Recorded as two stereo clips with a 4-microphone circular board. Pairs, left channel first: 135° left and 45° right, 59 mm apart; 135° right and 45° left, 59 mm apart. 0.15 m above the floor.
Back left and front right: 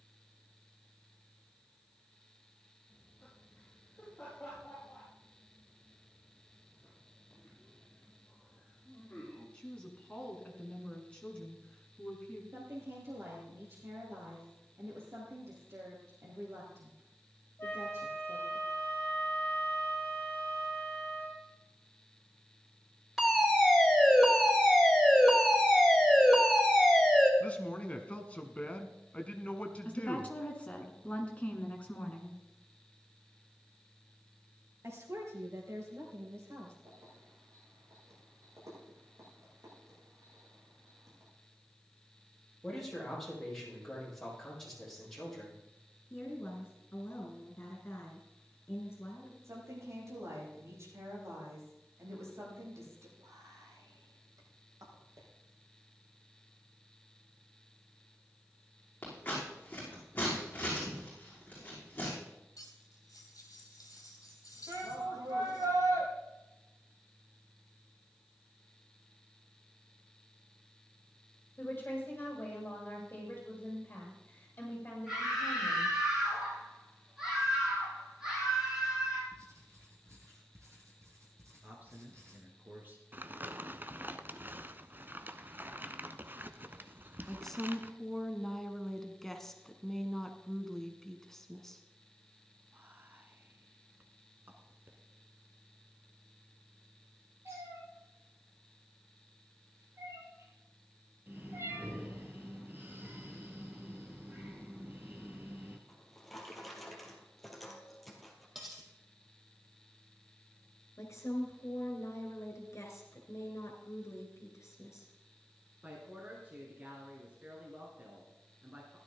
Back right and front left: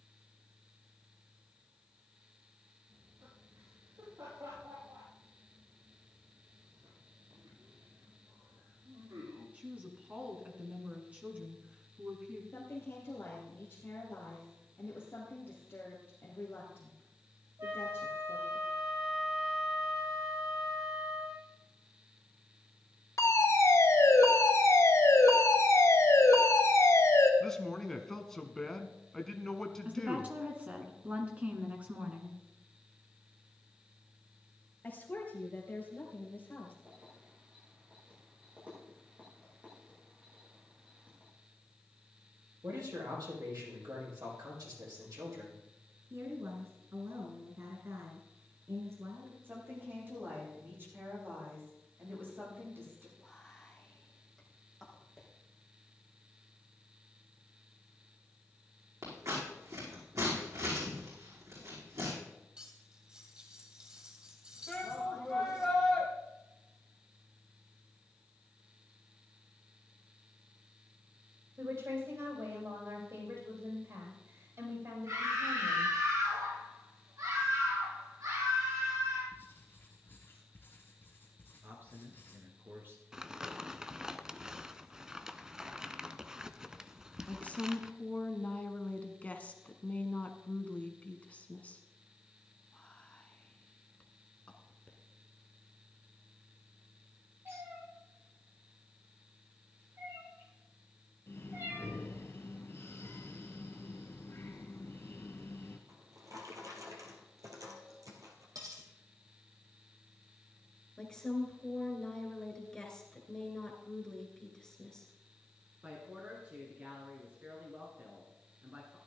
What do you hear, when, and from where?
2.9 s laughter: 65° left, 6 m
9.5 s a woman speaking: 80° left, 1.8 m
12.5 s a woman speaking: 80° right, 3 m
17.6 s a flute: 85° left, 4.5 m
23.2 s a fire alarm: 125° right, 4 m
27.4 s a man speaking: 155° left, 1.0 m
29.9 s a woman speaking: 85° left, 1.7 m
34.8 s a woman speaking: 75° right, 3.5 m
36.9 s keys jangling: 20° right, 7 m
42.6 s a man speaking: 55° left, 5.5 m
46.1 s a woman speaking: 85° left, 5.5 m
49.4 s a woman speaking: 5° right, 7.5 m
53.2 s whispering: 45° right, 6 m
59.0 s scissors: 70° left, 6 m
62.6 s cutlery clinking: 120° left, 2.5 m
64.7 s a shout: 45° right, 7 m
71.6 s a woman speaking: 80° left, 6 m
75.1 s a scream: 35° left, 8 m
79.3 s writing: 80° right, 2 m
81.6 s a man speaking: 5° left, 2 m
83.1 s crumpling: 25° right, 0.6 m
87.3 s a woman speaking: 145° right, 1.1 m
92.7 s whispering: 75° right, 1.3 m
97.5 s a cat meowing: 5° right, 7 m
101.3 s breathing: 95° right, 2 m
105.9 s a drawer: 45° left, 2.5 m
108.5 s cutlery clinking: 45° left, 3.5 m
111.0 s a woman speaking: 150° left, 2.5 m
115.8 s a woman speaking: straight ahead, 2 m